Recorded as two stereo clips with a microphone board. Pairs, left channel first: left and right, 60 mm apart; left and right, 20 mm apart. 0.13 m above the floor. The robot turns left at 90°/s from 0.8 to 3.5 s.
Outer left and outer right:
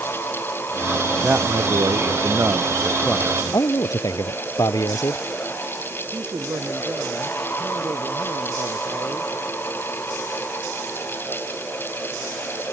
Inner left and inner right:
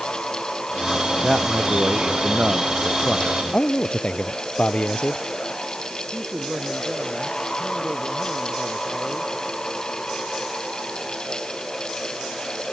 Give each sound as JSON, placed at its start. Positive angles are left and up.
{"t": 1.2, "sound": "a man speaking", "azimuth_deg": -25}
{"t": 3.5, "sound": "a man speaking", "side_deg": 65}
{"t": 6.1, "sound": "a man speaking", "side_deg": -55}